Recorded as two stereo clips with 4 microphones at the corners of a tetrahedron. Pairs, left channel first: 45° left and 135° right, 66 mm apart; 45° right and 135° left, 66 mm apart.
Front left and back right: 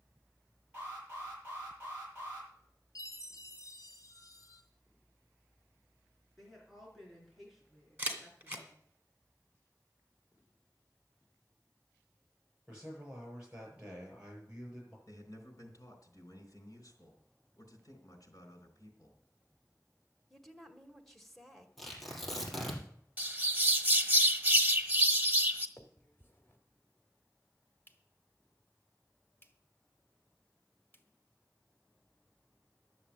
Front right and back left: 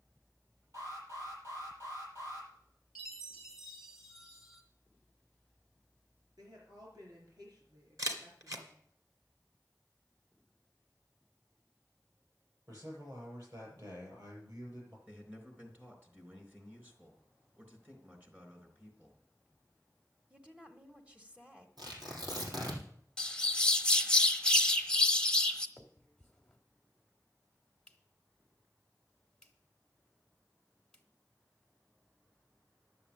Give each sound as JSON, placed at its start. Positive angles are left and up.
{"t": 0.7, "sound": "an alarm", "azimuth_deg": 155, "distance_m": 8.5}
{"t": 3.0, "sound": "a chime", "azimuth_deg": 60, "distance_m": 3.0}
{"t": 6.4, "sound": "a woman speaking", "azimuth_deg": 135, "distance_m": 4.0}
{"t": 8.0, "sound": "a camera shutter", "azimuth_deg": 160, "distance_m": 2.0}
{"t": 12.7, "sound": "a man speaking", "azimuth_deg": 150, "distance_m": 8.0}
{"t": 15.1, "sound": "a man speaking", "azimuth_deg": 75, "distance_m": 3.5}
{"t": 20.3, "sound": "a woman speaking", "azimuth_deg": 130, "distance_m": 1.5}
{"t": 21.8, "sound": "tearing paper", "azimuth_deg": 130, "distance_m": 4.0}
{"t": 23.2, "sound": "a bird", "azimuth_deg": -110, "distance_m": 0.9}
{"t": 25.8, "sound": "a finger snap", "azimuth_deg": 30, "distance_m": 1.4}